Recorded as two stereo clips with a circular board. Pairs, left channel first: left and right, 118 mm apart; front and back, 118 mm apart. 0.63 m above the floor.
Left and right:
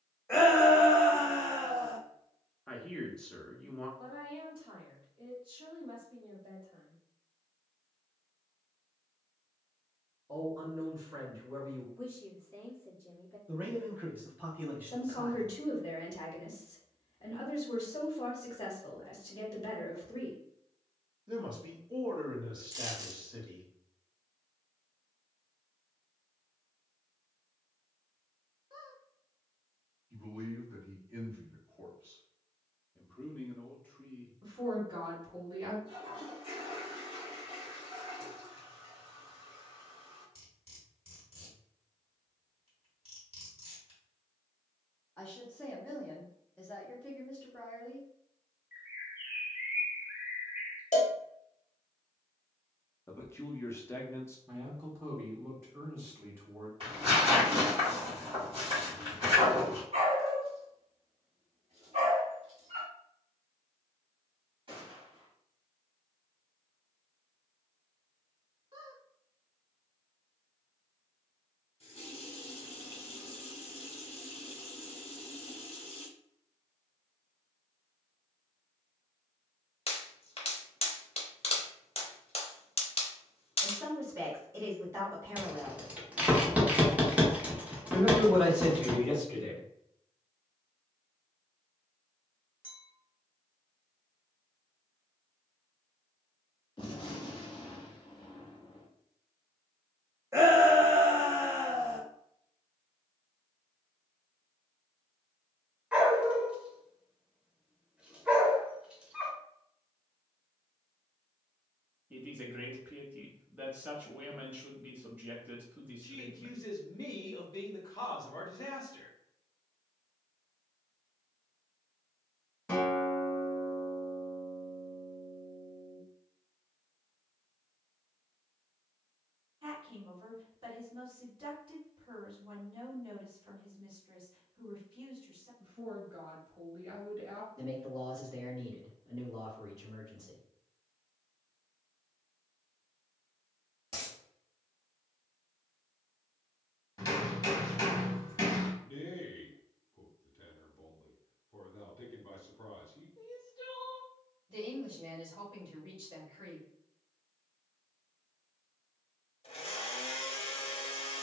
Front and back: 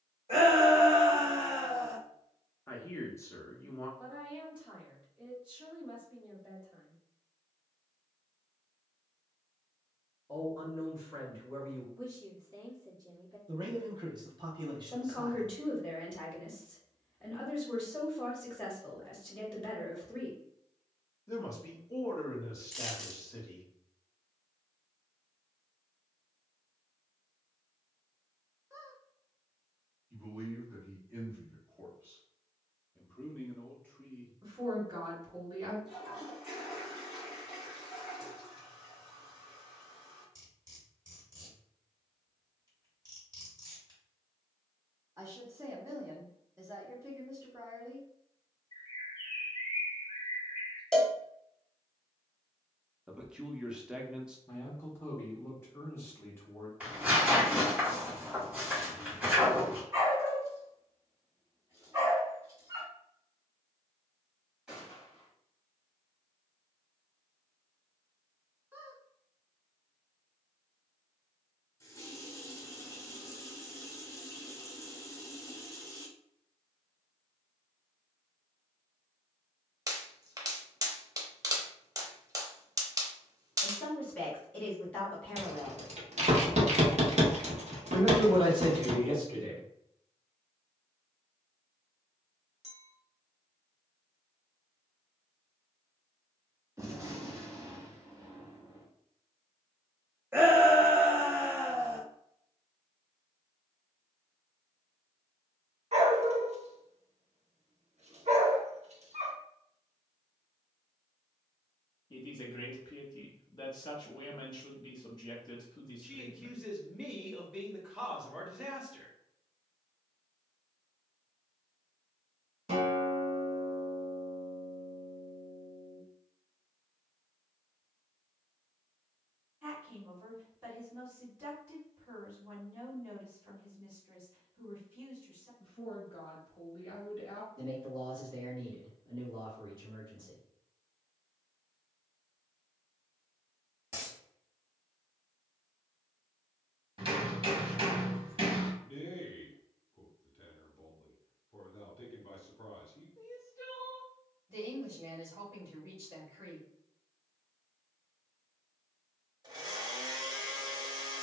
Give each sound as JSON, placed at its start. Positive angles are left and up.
{"t": 0.3, "sound": "a shout", "azimuth_deg": 170, "distance_m": 1.3}
{"t": 2.7, "sound": "a man speaking", "azimuth_deg": 15, "distance_m": 0.6}
{"t": 4.0, "sound": "a woman speaking", "azimuth_deg": -105, "distance_m": 1.5}
{"t": 10.3, "sound": "a man speaking", "azimuth_deg": -50, "distance_m": 1.5}
{"t": 11.9, "sound": "a woman speaking", "azimuth_deg": 150, "distance_m": 1.4}
{"t": 13.5, "sound": "a man speaking", "azimuth_deg": -155, "distance_m": 0.8}
{"t": 14.9, "sound": "a woman speaking", "azimuth_deg": 70, "distance_m": 0.7}
{"t": 21.3, "sound": "a man speaking", "azimuth_deg": -50, "distance_m": 1.0}
{"t": 22.7, "sound": "a dropped coin", "azimuth_deg": -85, "distance_m": 0.5}
{"t": 28.7, "sound": "a squeak", "azimuth_deg": -125, "distance_m": 0.7}
{"t": 30.1, "sound": "a man speaking", "azimuth_deg": -130, "distance_m": 0.9}
{"t": 33.0, "sound": "a man speaking", "azimuth_deg": 45, "distance_m": 0.5}
{"t": 34.4, "sound": "a woman speaking", "azimuth_deg": -130, "distance_m": 1.7}
{"t": 35.9, "sound": "a toilet flushing", "azimuth_deg": -95, "distance_m": 1.6}
{"t": 40.4, "sound": "cutlery clinking", "azimuth_deg": -120, "distance_m": 1.3}
{"t": 45.2, "sound": "a woman speaking", "azimuth_deg": 160, "distance_m": 0.7}
{"t": 48.7, "sound": "a bird", "azimuth_deg": -20, "distance_m": 0.7}
{"t": 50.9, "sound": "a cowbell", "azimuth_deg": 85, "distance_m": 0.6}
{"t": 53.1, "sound": "a man speaking", "azimuth_deg": 105, "distance_m": 0.5}
{"t": 54.5, "sound": "a man speaking", "azimuth_deg": -45, "distance_m": 0.7}
{"t": 56.8, "sound": "tearing paper", "azimuth_deg": -105, "distance_m": 1.5}
{"t": 59.9, "sound": "a dog barking", "azimuth_deg": -115, "distance_m": 1.0}
{"t": 64.7, "sound": "a gunshot", "azimuth_deg": -100, "distance_m": 1.5}
{"t": 68.7, "sound": "a squeak", "azimuth_deg": -115, "distance_m": 0.7}
{"t": 71.8, "sound": "a running tap", "azimuth_deg": 60, "distance_m": 0.8}
{"t": 79.9, "sound": "a pop", "azimuth_deg": 120, "distance_m": 0.6}
{"t": 83.6, "sound": "a woman speaking", "azimuth_deg": -60, "distance_m": 1.1}
{"t": 85.4, "sound": "a rattle", "azimuth_deg": -170, "distance_m": 0.7}
{"t": 87.9, "sound": "a man speaking", "azimuth_deg": -170, "distance_m": 1.4}
{"t": 92.6, "sound": "a clink", "azimuth_deg": -165, "distance_m": 1.0}
{"t": 96.8, "sound": "a gunshot", "azimuth_deg": 125, "distance_m": 0.8}
{"t": 100.3, "sound": "a shout", "azimuth_deg": -125, "distance_m": 0.6}
{"t": 105.9, "sound": "a dog barking", "azimuth_deg": -170, "distance_m": 0.5}
{"t": 112.1, "sound": "a woman speaking", "azimuth_deg": -20, "distance_m": 0.9}
{"t": 116.0, "sound": "a man speaking", "azimuth_deg": 100, "distance_m": 0.7}
{"t": 122.7, "sound": "a guitar", "azimuth_deg": 165, "distance_m": 1.2}
{"t": 129.6, "sound": "a woman speaking", "azimuth_deg": -115, "distance_m": 1.8}
{"t": 135.6, "sound": "a woman speaking", "azimuth_deg": -45, "distance_m": 0.9}
{"t": 137.6, "sound": "a man speaking", "azimuth_deg": -140, "distance_m": 1.6}
{"t": 143.9, "sound": "a dropped coin", "azimuth_deg": -115, "distance_m": 1.1}
{"t": 147.0, "sound": "hammering", "azimuth_deg": 145, "distance_m": 0.8}
{"t": 148.8, "sound": "a man speaking", "azimuth_deg": 35, "distance_m": 0.8}
{"t": 153.2, "sound": "crying", "azimuth_deg": 55, "distance_m": 0.6}
{"t": 154.5, "sound": "a woman speaking", "azimuth_deg": -120, "distance_m": 1.7}
{"t": 159.4, "sound": "a blender", "azimuth_deg": 125, "distance_m": 0.6}